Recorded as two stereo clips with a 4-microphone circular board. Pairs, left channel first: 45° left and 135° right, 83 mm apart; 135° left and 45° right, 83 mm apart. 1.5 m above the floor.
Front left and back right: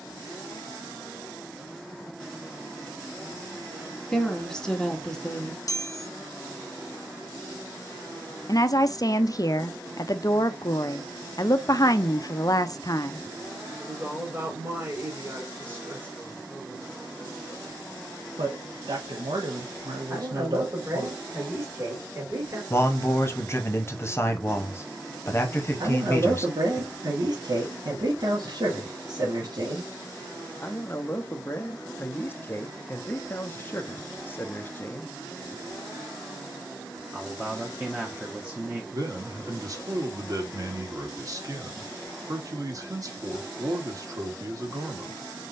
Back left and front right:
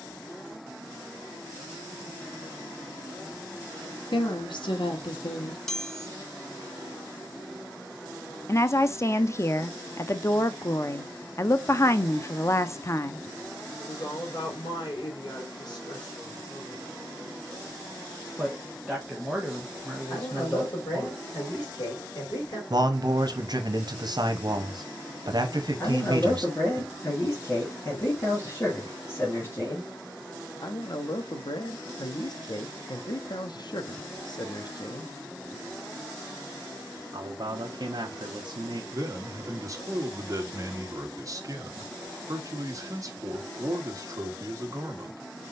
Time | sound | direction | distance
4.1 | a woman speaking | 125° left | 1.3 m
5.7 | a chime | 60° left | 0.7 m
8.5 | a woman speaking | 85° left | 0.5 m
13.8 | a woman speaking | 165° left | 3.5 m
18.4 | a man speaking | 130° right | 1.1 m
20.1 | a man speaking | 165° left | 3 m
22.7 | a man speaking | 10° right | 0.8 m
25.8 | a man speaking | 170° right | 1.9 m
30.6 | a man speaking | 110° left | 0.7 m
37.1 | a man speaking | 60° right | 0.7 m
38.9 | a man speaking | 90° right | 1.2 m